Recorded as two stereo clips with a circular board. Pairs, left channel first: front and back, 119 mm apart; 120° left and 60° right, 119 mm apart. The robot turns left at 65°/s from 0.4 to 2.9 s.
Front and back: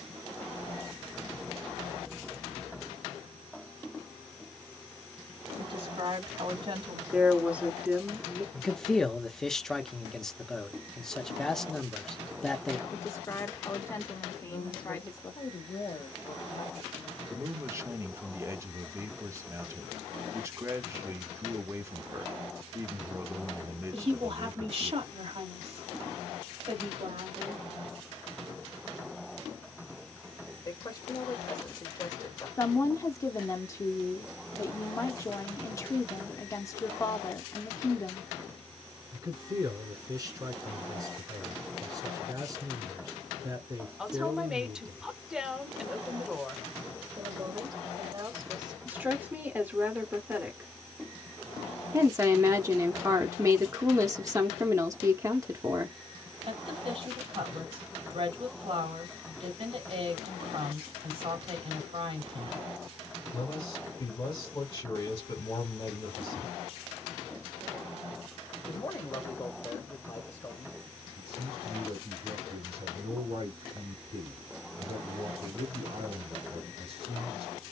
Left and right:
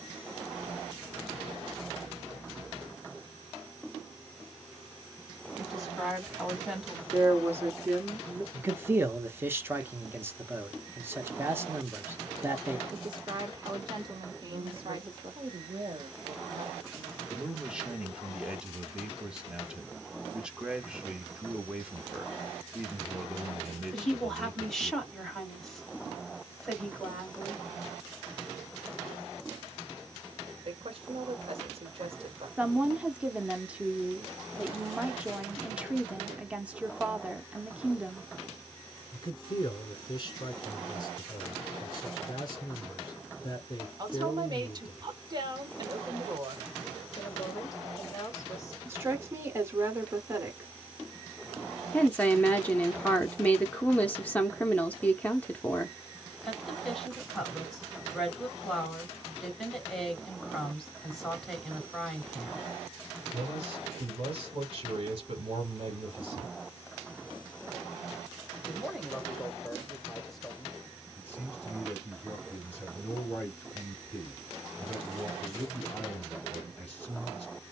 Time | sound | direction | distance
5.5 | a woman speaking | 150° right | 2.5 m
7.1 | a woman speaking | 110° right | 1.3 m
8.5 | a man speaking | 75° right | 0.8 m
12.9 | a woman speaking | 45° right | 1.5 m
14.4 | a woman speaking | 35° right | 1.2 m
17.3 | a man speaking | 135° right | 0.9 m
23.9 | a woman speaking | 155° right | 2.0 m
30.6 | a woman speaking | 45° right | 1.5 m
32.6 | a woman speaking | 5° left | 0.7 m
39.1 | a man speaking | 145° left | 1.4 m
44.0 | a woman speaking | 95° right | 1.4 m
47.2 | a woman speaking | 165° left | 1.2 m
48.9 | a woman speaking | 115° right | 1.4 m
51.9 | a woman speaking | straight behind | 0.7 m
56.4 | a woman speaking | 155° right | 3 m
63.3 | a man speaking | 45° right | 2.0 m
68.7 | a man speaking | 35° left | 0.9 m
71.2 | a man speaking | 160° right | 2.5 m